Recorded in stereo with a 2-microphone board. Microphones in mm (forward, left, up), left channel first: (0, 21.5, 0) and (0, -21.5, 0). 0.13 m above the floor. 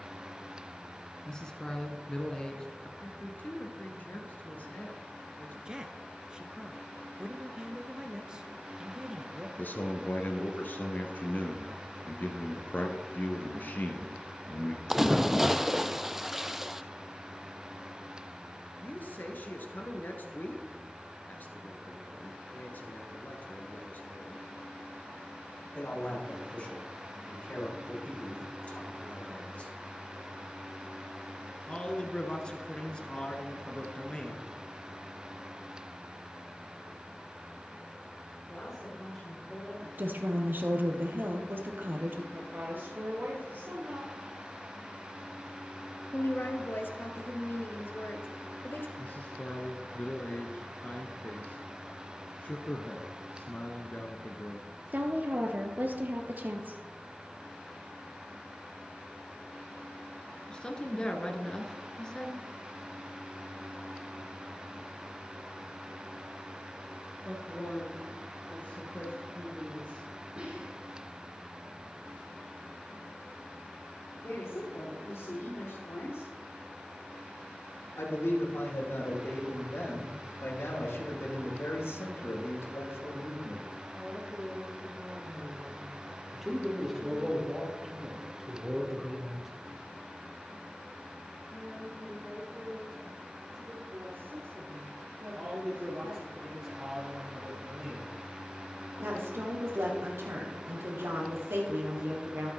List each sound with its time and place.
1.2 s a man speaking: 20° left (ahead or behind), 1.3 m
3.0 s a woman speaking: 45° left (ahead or behind), 2.5 m
5.7 s a man speaking: 20° right (ahead or behind), 1.5 m
9.6 s a man speaking: 45° left (ahead or behind), 2.5 m
14.9 s a splash: 5° right (ahead or behind), 0.7 m
18.8 s a man speaking: 45° left (ahead or behind), 2.5 m
25.8 s a man speaking: 35° left (ahead or behind), 7.5 m
31.7 s a man speaking: 25° left (ahead or behind), 1.8 m
38.5 s a woman speaking: 10° left (ahead or behind), 6.5 m
40.0 s a woman speaking: 50° right (ahead or behind), 2.5 m
42.3 s a woman speaking: 50° right (ahead or behind), 3 m
46.1 s a woman speaking: 55° left (ahead or behind), 2.5 m
49.0 s a man speaking: 45° left (ahead or behind), 1.4 m
54.9 s a woman speaking: 40° right (ahead or behind), 2.5 m
60.5 s a woman speaking: 20° left (ahead or behind), 2.5 m
67.2 s a woman speaking: 40° left (ahead or behind), 3.5 m
70.4 s whispering: 25° right (ahead or behind), 5.5 m
74.2 s a woman speaking: 75° left (ahead or behind), 6.5 m
78.0 s a man speaking: 75° left (ahead or behind), 6.5 m
83.9 s a woman speaking: 10° left (ahead or behind), 4 m
86.3 s a man speaking: 5° right (ahead or behind), 4 m
91.5 s a woman speaking: 15° left (ahead or behind), 3.5 m
93.9 s a woman speaking: 70° right (ahead or behind), 4.5 m
95.3 s a man speaking: 25° right (ahead or behind), 5 m
99.0 s a woman speaking: 70° right (ahead or behind), 5 m